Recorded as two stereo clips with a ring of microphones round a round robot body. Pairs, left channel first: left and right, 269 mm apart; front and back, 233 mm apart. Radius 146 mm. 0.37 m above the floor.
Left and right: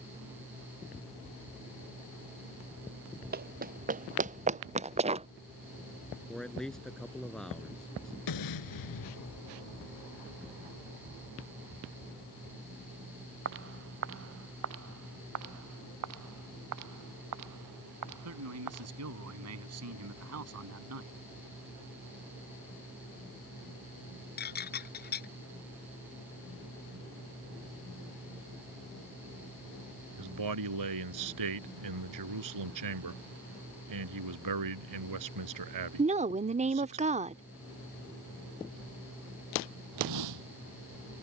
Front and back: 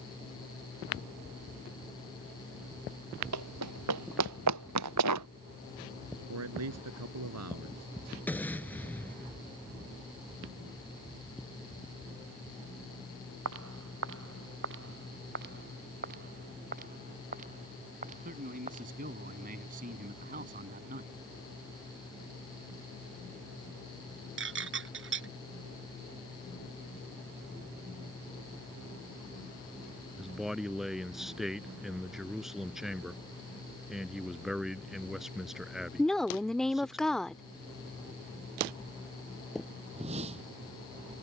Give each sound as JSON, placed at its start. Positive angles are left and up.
{"t": 3.3, "sound": "running footsteps", "azimuth_deg": -150}
{"t": 6.3, "sound": "a man speaking", "azimuth_deg": 180}
{"t": 8.3, "sound": "an explosion", "azimuth_deg": 85}
{"t": 13.4, "sound": "footsteps", "azimuth_deg": -140}
{"t": 18.2, "sound": "a man speaking", "azimuth_deg": -120}
{"t": 24.4, "sound": "dishes clattering", "azimuth_deg": 145}
{"t": 30.2, "sound": "a man speaking", "azimuth_deg": -90}
{"t": 36.0, "sound": "a woman speaking", "azimuth_deg": -85}
{"t": 39.9, "sound": "a whoosh", "azimuth_deg": -110}